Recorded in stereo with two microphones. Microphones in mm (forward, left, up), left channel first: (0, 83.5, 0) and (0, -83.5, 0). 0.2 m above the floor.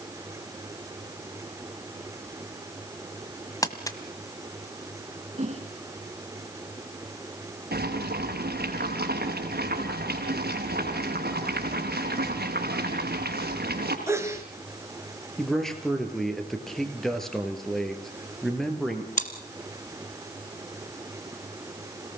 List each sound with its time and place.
3.6 s crumpling: 20° left (ahead or behind), 1.5 m
5.4 s a whoosh: 45° right (ahead or behind), 2 m
7.7 s boiling: 75° right (ahead or behind), 3.5 m
14.1 s a sneeze: 15° right (ahead or behind), 4 m
15.4 s a man speaking: centre (ahead or behind), 3 m
19.2 s chewing: 50° left (ahead or behind), 1.8 m